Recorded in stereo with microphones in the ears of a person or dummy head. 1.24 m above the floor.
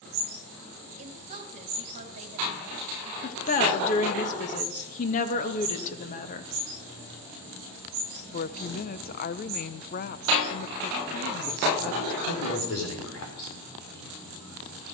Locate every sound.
1.0 s a woman speaking: 35° right (ahead or behind), 1.6 m
3.2 s a woman speaking: 45° left (ahead or behind), 1.6 m
8.3 s a woman speaking: 40° left (ahead or behind), 0.7 m
12.2 s a man speaking: 85° left, 4 m